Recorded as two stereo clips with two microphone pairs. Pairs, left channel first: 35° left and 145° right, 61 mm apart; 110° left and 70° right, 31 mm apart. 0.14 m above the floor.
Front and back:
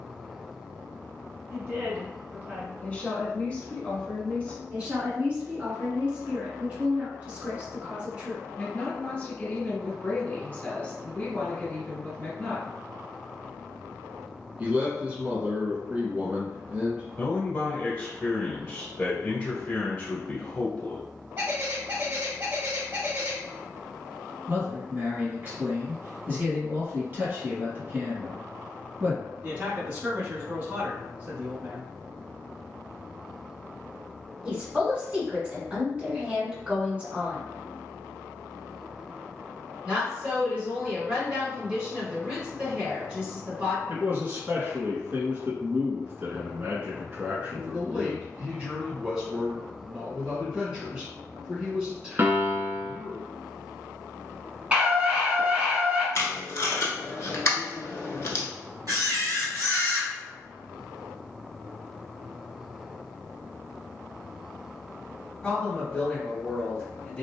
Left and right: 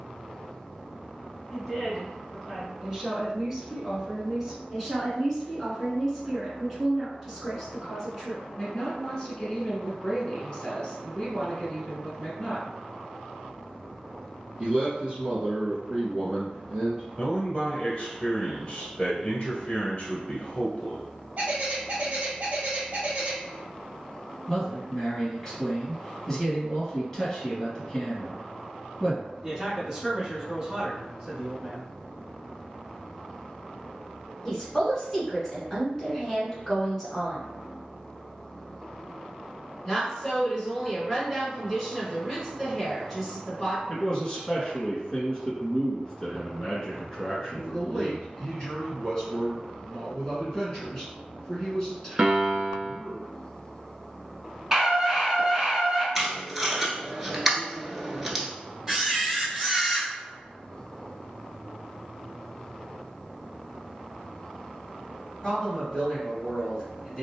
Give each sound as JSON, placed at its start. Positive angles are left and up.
{"t": 1.5, "sound": "a woman speaking", "azimuth_deg": -175, "distance_m": 2.0}
{"t": 2.8, "sound": "a woman speaking", "azimuth_deg": -5, "distance_m": 1.1}
{"t": 4.7, "sound": "a woman speaking", "azimuth_deg": -155, "distance_m": 1.5}
{"t": 8.6, "sound": "a woman speaking", "azimuth_deg": 70, "distance_m": 1.3}
{"t": 14.6, "sound": "a man speaking", "azimuth_deg": -95, "distance_m": 1.4}
{"t": 17.2, "sound": "a man speaking", "azimuth_deg": 80, "distance_m": 1.2}
{"t": 21.4, "sound": "a bird", "azimuth_deg": -105, "distance_m": 1.3}
{"t": 24.5, "sound": "a man speaking", "azimuth_deg": -175, "distance_m": 1.8}
{"t": 29.4, "sound": "a man speaking", "azimuth_deg": -140, "distance_m": 1.2}
{"t": 34.5, "sound": "a woman speaking", "azimuth_deg": 180, "distance_m": 1.5}
{"t": 39.9, "sound": "a woman speaking", "azimuth_deg": -175, "distance_m": 1.7}
{"t": 43.9, "sound": "a man speaking", "azimuth_deg": 175, "distance_m": 1.7}
{"t": 47.6, "sound": "a man speaking", "azimuth_deg": 155, "distance_m": 1.7}
{"t": 52.2, "sound": "a piano", "azimuth_deg": -130, "distance_m": 0.9}
{"t": 54.7, "sound": "a scream", "azimuth_deg": -120, "distance_m": 1.1}
{"t": 56.1, "sound": "tape being pulled", "azimuth_deg": 10, "distance_m": 0.7}
{"t": 58.9, "sound": "a camera shutter", "azimuth_deg": -145, "distance_m": 1.1}
{"t": 65.4, "sound": "a man speaking", "azimuth_deg": 70, "distance_m": 1.7}